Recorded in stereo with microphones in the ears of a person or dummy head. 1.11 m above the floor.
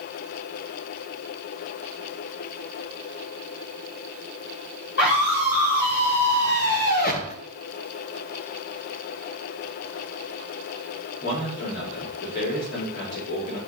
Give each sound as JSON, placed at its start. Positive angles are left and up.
{"t": 5.0, "sound": "a scream", "side_deg": 60, "distance_m": 3.5}
{"t": 11.2, "sound": "a man speaking", "side_deg": 55, "distance_m": 3.5}